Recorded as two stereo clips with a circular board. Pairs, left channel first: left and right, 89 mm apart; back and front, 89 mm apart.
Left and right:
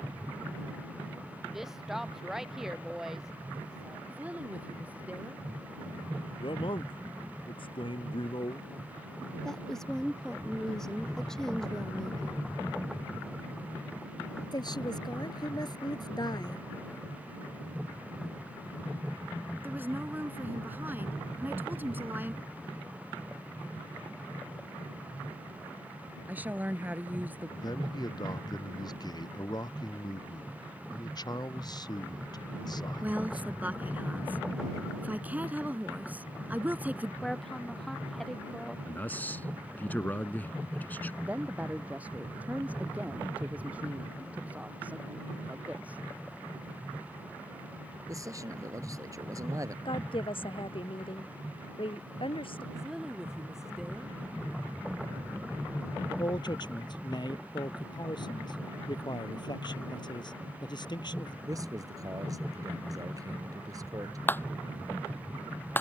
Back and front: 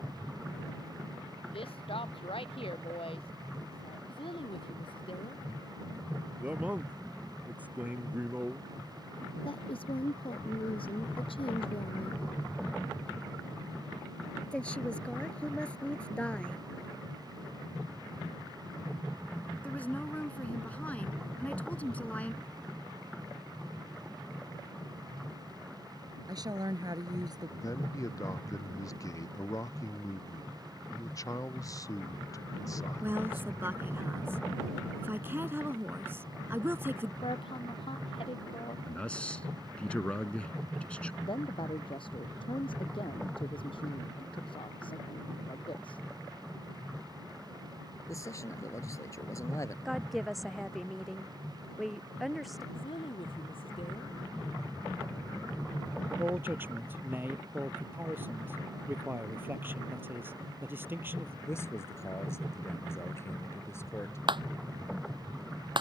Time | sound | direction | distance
1.5 | a woman speaking | 175° right | ?
4.1 | a woman speaking | 165° right | ?
6.4 | a man speaking | 75° left | ?
9.4 | a woman speaking | 175° left | ?
14.5 | a woman speaking | 105° left | ?
19.6 | a woman speaking | 125° right | ?
26.3 | a woman speaking | 25° right | ?
27.6 | a man speaking | 130° left | ?
33.0 | a woman speaking | 35° right | ?
37.2 | a woman speaking | 175° left | ?
38.9 | a man speaking | 125° left | ?
41.2 | a woman speaking | 165° right | ?
48.1 | a man speaking | 130° right | ?
49.9 | a woman speaking | 90° left | ?
52.7 | a woman speaking | 175° right | ?
56.1 | a man speaking | 65° left | ?
61.5 | a man speaking | 125° right | ?
64.3 | a clap | 25° left | ?